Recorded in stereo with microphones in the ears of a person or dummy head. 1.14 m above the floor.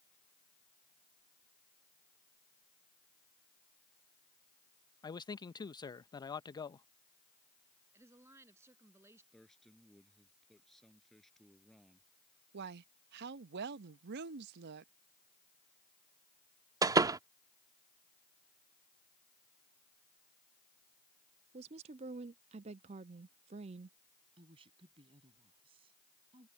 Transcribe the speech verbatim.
I was thinking too, sir, that I ought to go. It is a line of circumvallation. Thurston would have put some fish to a run. Why, how well the rooms look. Was Mister Berwin, I beg pardon, Vrain? I wish it could be otherwise. How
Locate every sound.
5.0 s a man speaking: 20° left (ahead or behind)
7.9 s a woman speaking: 15° right (ahead or behind)
9.3 s a man speaking: centre (ahead or behind)
12.5 s a woman speaking: 60° right (ahead or behind)
16.8 s a door slam: 15° right (ahead or behind)
21.5 s a woman speaking: 35° right (ahead or behind)
24.4 s a woman speaking: 35° right (ahead or behind)